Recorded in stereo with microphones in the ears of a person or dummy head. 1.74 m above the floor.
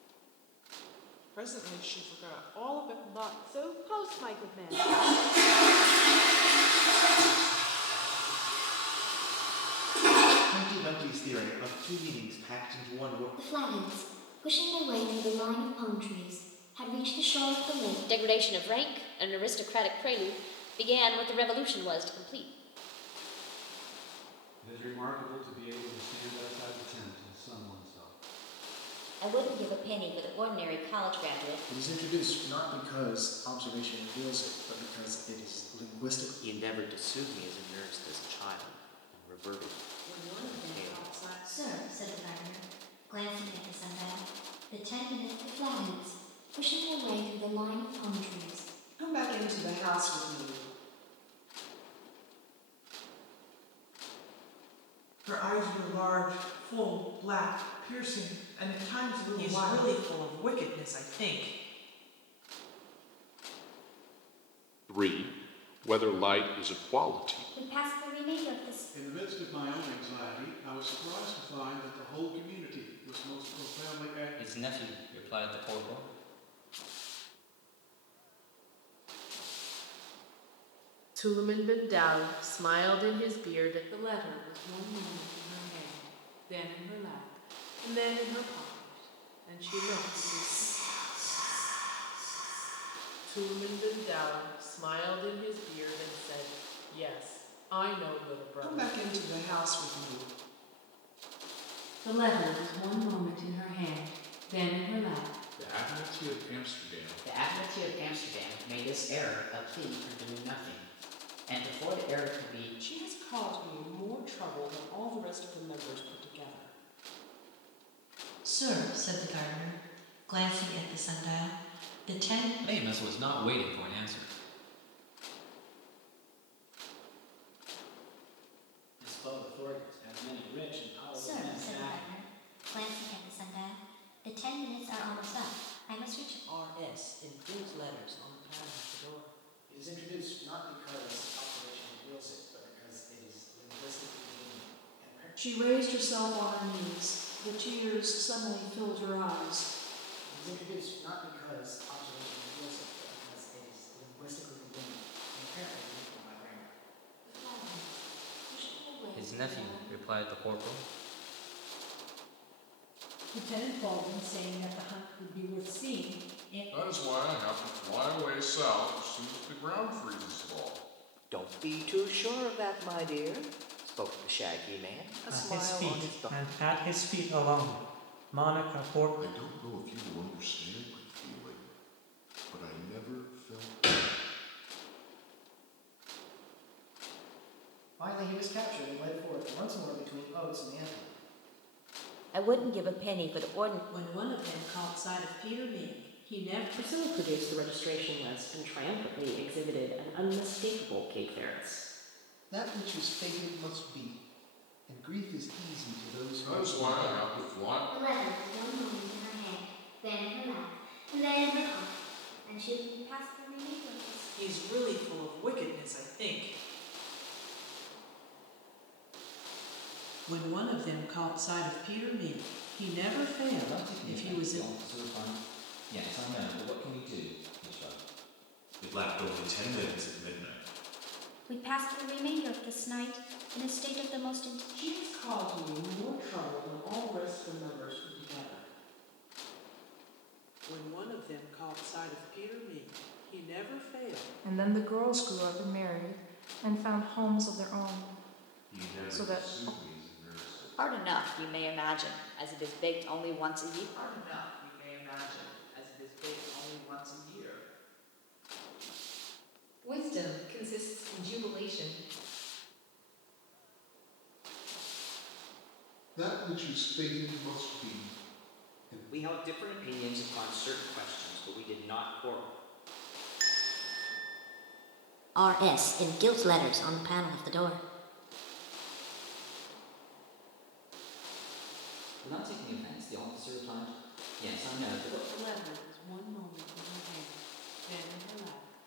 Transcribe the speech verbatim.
Presently she forgot all of it. Not so close, my good man. Humpty Dumpty's theory of two meanings packed into one word. The Flagons, pushing their way through the line of palm trees, had reached the shore of the lake. Degradation of rank, an aristocratic prelude, began what the revolution was to complete. It is remarkable to be able to stand outside the tent and sun oneself. I wouldn't give a penny for the ordinary college graduate. It is introduced not because observation reveals it, but because it is linguistic. He endeavored to soothe me as a nurse as a child, and reverted. When one of them outside. Sir, said the gardener, glancing at the sundial, the tent and the Flagons, pushing their way through the line of palm trees. Come back into the house with me. Her eyes were large, full, black, piercing, and at times a little He's wild. He's really full of wickedness, I think. Three, whether light is a quality. We passed the remainder of this. In the midst of my own anxiety, I was surprised to find that the whole community was most profoundly active. His nephew, replied the corporal. Suleiman bin Daoud smiled in his beard at the letter was one moment in her hand, then in her lap, and then in her pocket, and she looked. Suleiman bin Daoud smiled in his beard and said, "Yes, I know, little brother." Come back into the house with me. The letter was one moment in her hand, then in her lap. The Admiralty of Amsterdam. The Admiralty of Amsterdam made this error a plea for doing nothing. And before the error could be... She has caused me more trouble than all the rest of the members put together. Sir, said the gardener, glancing at the sundial, the tent... Amos was not waiting for an answer. His club authorities have many rich and powerful Sir, men. Sir, said the gardener, glancing at the sundial, the ten minutes are almost up. I must reach... R S in big letters on the panel of the door. It is introduced not because observation reveals it, but because it is linguistically convenient. She raised herself on her knees. The tears suddenly filled her eyes. It is introduced not because observation reveals it, but because it is linguistically convenient, and apparently useful by grammar. His nephew, replied the corporal. Lieutenant Baldwin saying that the hunt would be worth seeing. That is why I have to fly away south as soon as the ground freezes all. Don't be too sure of that, my dear, spoke the shaggy man. A at smile his feet, on his and at his feet alone, Monica Portman. I don't know if you will understand my feeling, but I never felt... Finally, he was captured and led forth once more between Oates and Anthony. I wouldn't give a penny for the ordinary. When one of them caught sight of Peter Ming, he never... Priscilla produced the registration list and triumphantly exhibited an unmistakable Kate Ferris. That which is fated must be, and grief is easy to those who... That's why I have to fly. The letter was one moment in her hand, then in her lap, and then in her pocket, and she passed the remainder of this. He's really full of wickedness, I think. When one of them caught sight of Peter Ming, he never failed if he was in... Yes, I know, but what can we do? It lacked only ten minutes at midnight. We passed the remainder of this night in a state of the most... Int- she has caused me more trouble than all the rest of the members put together. When one of them caught sight of Peter Ming, he never failed. And then the girls grew up and married, and found homes of their own. You never so that... Hard enough, you may imagine, as it is baked only once a year. Hard enough, you may imagine, as it is baked only once a year. Wisdom consists in jubilation. That which is fated must be. We held different opinions upon certain questions, but we did not quarrel. R S in gilt letters on the panel of the door. I'm not taking offense, the officer replied. Yes, I know. But the letter was one moment in her hand, then in her lap,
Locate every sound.
1.4 s a woman speaking: centre (ahead or behind), 0.9 m
3.0 s a woman speaking: centre (ahead or behind), 0.5 m
4.7 s a toilet flushing: 40° right (ahead or behind), 1.7 m
10.5 s a man speaking: 25° right (ahead or behind), 1.8 m
13.4 s a woman speaking: 5° right (ahead or behind), 3.5 m
18.1 s a woman speaking: 25° left (ahead or behind), 0.7 m
24.6 s a man speaking: 25° right (ahead or behind), 2.5 m
29.2 s a woman speaking: 40° right (ahead or behind), 1.1 m
31.7 s a man speaking: 25° left (ahead or behind), 2 m
36.4 s a man speaking: 55° left (ahead or behind), 0.9 m
40.1 s a woman speaking: 30° right (ahead or behind), 3.5 m
41.4 s a woman speaking: 20° left (ahead or behind), 4 m
45.4 s a woman speaking: 50° right (ahead or behind), 2.0 m
49.0 s a woman speaking: 35° right (ahead or behind), 1.9 m
55.3 s a woman speaking: 80° left, 3 m
59.4 s a woman speaking: 60° left (ahead or behind), 1.3 m
64.9 s a man speaking: 5° left (ahead or behind), 0.6 m
67.6 s a woman speaking: 35° left (ahead or behind), 1.3 m
68.9 s a man speaking: 45° right (ahead or behind), 2.5 m
74.4 s a man speaking: 35° left (ahead or behind), 1.4 m
81.2 s a woman speaking: 55° right (ahead or behind), 0.6 m
83.9 s a woman speaking: 50° right (ahead or behind), 0.9 m
89.7 s whispering: 20° right (ahead or behind), 1.5 m
93.3 s a woman speaking: 50° left (ahead or behind), 1.0 m
98.6 s a woman speaking: 60° right (ahead or behind), 1.3 m
102.0 s a woman speaking: 65° left (ahead or behind), 1.3 m
105.6 s a man speaking: 25° left (ahead or behind), 4 m
107.2 s a man speaking: 45° left (ahead or behind), 2.5 m
112.8 s a woman speaking: 30° left (ahead or behind), 1.8 m
118.5 s a woman speaking: 65° right (ahead or behind), 2 m
122.6 s a man speaking: 60° right (ahead or behind), 1.3 m
129.0 s a man speaking: 80° left, 3 m
131.1 s a woman speaking: 50° left (ahead or behind), 1.4 m
136.5 s a woman speaking: 50° right (ahead or behind), 1.1 m
139.7 s a man speaking: 10° right (ahead or behind), 2.5 m
145.4 s a woman speaking: 30° right (ahead or behind), 3 m
150.3 s a man speaking: 15° left (ahead or behind), 2.5 m
157.2 s a woman speaking: 70° right (ahead or behind), 2 m
159.2 s a man speaking: 55° right (ahead or behind), 0.7 m
163.3 s a woman speaking: 30° left (ahead or behind), 1.6 m
166.7 s a man speaking: 75° left (ahead or behind), 1.3 m
171.3 s a man speaking: 15° right (ahead or behind), 0.6 m
175.3 s a man speaking: 45° right (ahead or behind), 0.7 m
179.2 s a man speaking: 10° left (ahead or behind), 2 m
183.8 s a thud: 40° left (ahead or behind), 1.4 m
188.0 s a man speaking: 75° right (ahead or behind), 1.6 m
192.3 s a woman speaking: 15° right (ahead or behind), 0.5 m
193.9 s a woman speaking: 20° left (ahead or behind), 3 m
196.8 s a woman speaking: 40° right (ahead or behind), 0.5 m
202.5 s a man speaking: 35° right (ahead or behind), 1.2 m
206.4 s a man speaking: 75° left (ahead or behind), 2 m
207.9 s a woman speaking: 55° right (ahead or behind), 1.9 m
212.9 s a woman speaking: 10° right (ahead or behind), 1.2 m
214.4 s a woman speaking: 55° right (ahead or behind), 1.3 m
220.3 s a woman speaking: 75° right (ahead or behind), 1.4 m
223.6 s a man speaking: 45° left (ahead or behind), 1.0 m
228.8 s a man speaking: 25° right (ahead or behind), 3.5 m
231.5 s a woman speaking: 5° left (ahead or behind), 1.3 m
234.7 s a woman speaking: 15° left (ahead or behind), 3.5 m
240.7 s a woman speaking: 50° left (ahead or behind), 0.7 m
244.4 s a woman speaking: 45° right (ahead or behind), 0.6 m
248.7 s a man speaking: 15° left (ahead or behind), 2.0 m
250.8 s a woman speaking: 25° left (ahead or behind), 0.9 m
253.9 s a woman speaking: 65° left (ahead or behind), 3 m
259.8 s a woman speaking: 35° right (ahead or behind), 1.2 m
266.2 s a man speaking: 75° left (ahead or behind), 2.5 m
269.1 s a man speaking: 50° left (ahead or behind), 0.7 m
273.4 s a bell: 50° right (ahead or behind), 0.6 m
275.4 s a woman speaking: 65° right (ahead or behind), 0.7 m
282.2 s a man speaking: 25° right (ahead or behind), 0.8 m
285.3 s a woman speaking: 35° left (ahead or behind), 1.2 m